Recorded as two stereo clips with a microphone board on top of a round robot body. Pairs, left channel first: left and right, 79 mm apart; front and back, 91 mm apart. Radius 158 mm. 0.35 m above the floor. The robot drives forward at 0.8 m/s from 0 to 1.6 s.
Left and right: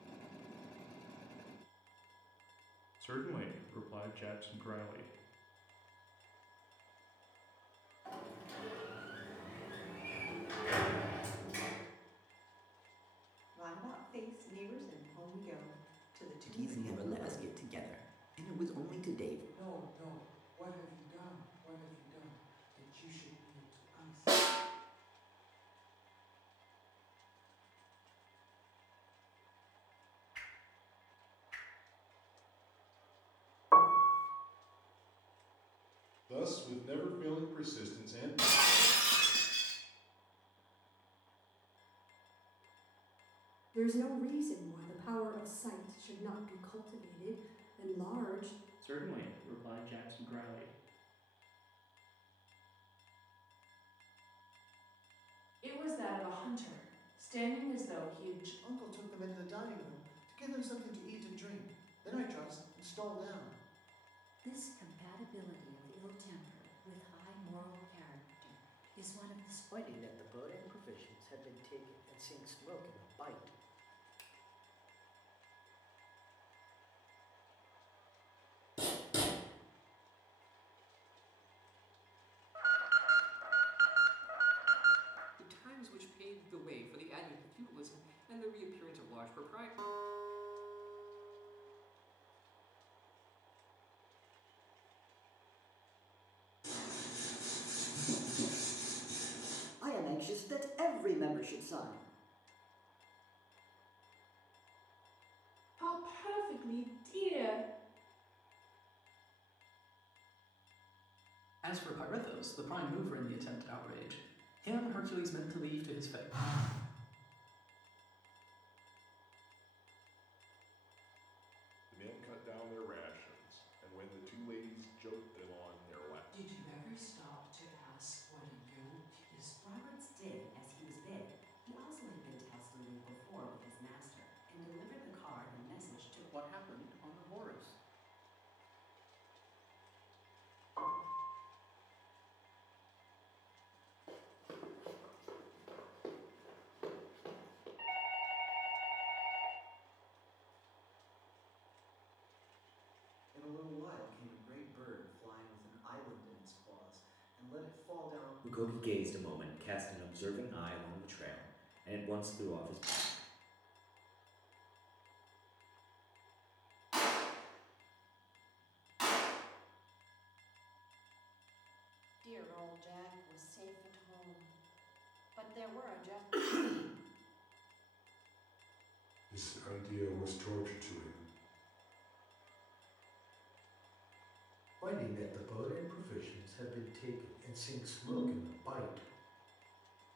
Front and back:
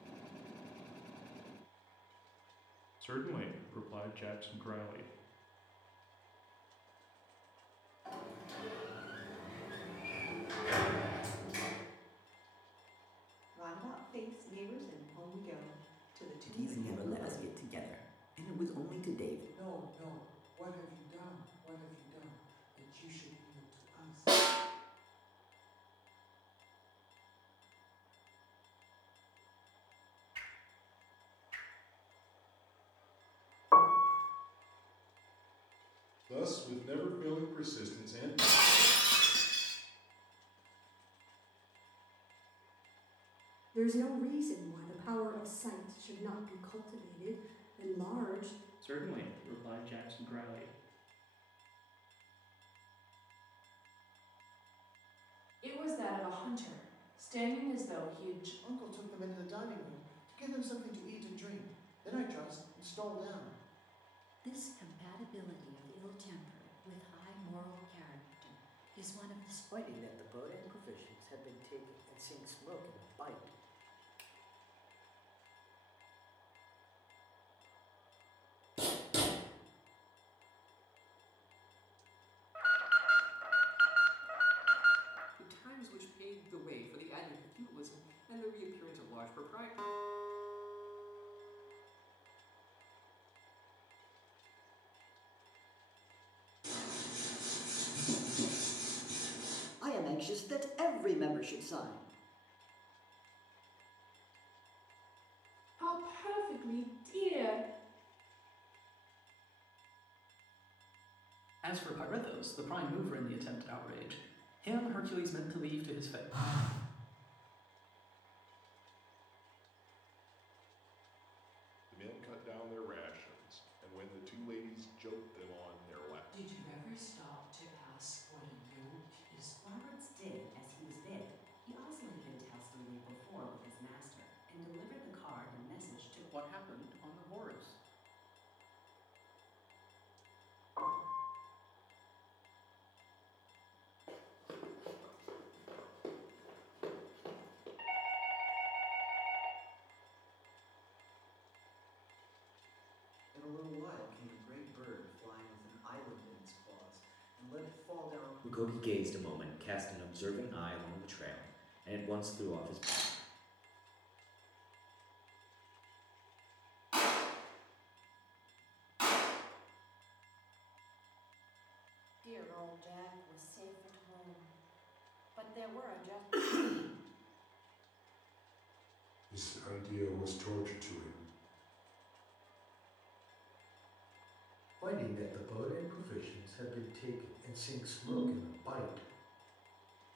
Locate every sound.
3.0 s a man speaking: 65° left, 0.9 m
8.1 s a sliding door: 115° left, 1.5 m
13.6 s a woman speaking: 175° right, 1.8 m
16.5 s a man speaking: 25° right, 0.8 m
19.5 s a woman speaking: 170° right, 2.0 m
24.3 s a snare drum: 140° right, 0.6 m
30.4 s a whoosh: 175° right, 0.6 m
33.7 s a piano: 45° left, 0.6 m
36.3 s a man speaking: 155° left, 2 m
38.4 s breaking glass: 150° right, 0.8 m
43.7 s a woman speaking: 140° left, 1.2 m
48.8 s a man speaking: 115° right, 1.5 m
55.6 s a woman speaking: 140° left, 2.5 m
58.6 s a man speaking: 175° right, 1.9 m
64.4 s a woman speaking: 115° right, 1.4 m
69.7 s a man speaking: 150° left, 0.8 m
74.2 s a finger snap: 115° left, 0.9 m
78.8 s writing: 125° left, 2.0 m
82.5 s an alarm: 110° right, 0.6 m
85.4 s a man speaking: 15° right, 0.9 m
89.8 s a guitar: 100° right, 0.6 m
96.6 s scissors: 140° left, 1.1 m
99.8 s a man speaking: 100° right, 1.1 m
105.8 s a woman speaking: 135° left, 1.1 m
111.6 s a man speaking: 115° left, 1.1 m
116.3 s a phone buzzing: 165° left, 1.1 m
121.9 s a man speaking: 105° left, 0.9 m
126.3 s a woman speaking: 140° left, 2.5 m
129.6 s a woman speaking: straight behind, 2 m
136.3 s a man speaking: 125° right, 1.0 m
140.8 s a piano: 135° left, 1.4 m
144.1 s running footsteps: 110° right, 0.5 m; by 147.7 s 160° left, 2 m
147.8 s a doorbell: 135° right, 1.7 m
153.3 s a man speaking: 130° right, 1.5 m
158.4 s a man speaking: 110° right, 1.4 m
162.8 s a camera shutter: 150° right, 1.3 m
166.9 s a gunshot: straight behind, 2 m
172.2 s a woman speaking: 155° right, 1.1 m
176.3 s a cough: 155° right, 1.2 m
179.3 s a man speaking: 145° left, 1.9 m
184.8 s a man speaking: straight behind, 2.5 m
188.1 s a ringtone: 135° left, 2.5 m